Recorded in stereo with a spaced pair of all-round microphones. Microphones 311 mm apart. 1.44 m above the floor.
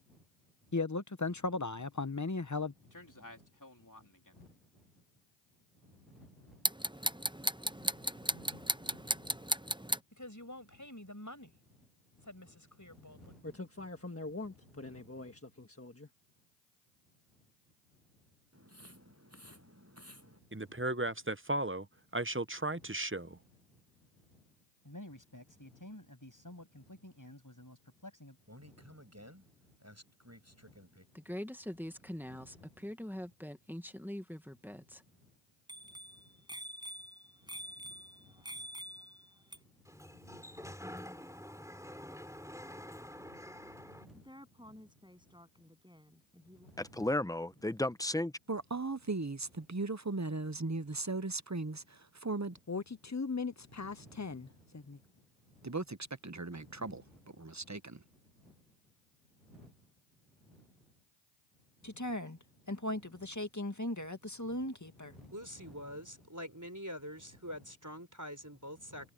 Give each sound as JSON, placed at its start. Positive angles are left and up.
{"t": 0.7, "sound": "a man speaking", "side_deg": 65}
{"t": 2.8, "sound": "a man speaking", "side_deg": 80}
{"t": 6.7, "sound": "ticking", "side_deg": -15}
{"t": 10.1, "sound": "a woman speaking", "side_deg": 70}
{"t": 13.4, "sound": "a man speaking", "side_deg": 45}
{"t": 18.5, "sound": "footsteps", "side_deg": -50}
{"t": 20.5, "sound": "a man speaking", "side_deg": -40}
{"t": 24.9, "sound": "a man speaking", "side_deg": 85}
{"t": 28.5, "sound": "a man speaking", "side_deg": -55}
{"t": 31.1, "sound": "a woman speaking", "side_deg": -5}
{"t": 35.7, "sound": "a bicycle bell", "side_deg": -15}
{"t": 39.9, "sound": "a sliding door", "side_deg": -10}
{"t": 44.2, "sound": "a woman speaking", "side_deg": -15}
{"t": 46.8, "sound": "a man speaking", "side_deg": 10}
{"t": 48.5, "sound": "a woman speaking", "side_deg": -60}
{"t": 52.7, "sound": "a woman speaking", "side_deg": 60}
{"t": 55.6, "sound": "a man speaking", "side_deg": -60}
{"t": 61.8, "sound": "a woman speaking", "side_deg": 65}
{"t": 65.3, "sound": "a woman speaking", "side_deg": -70}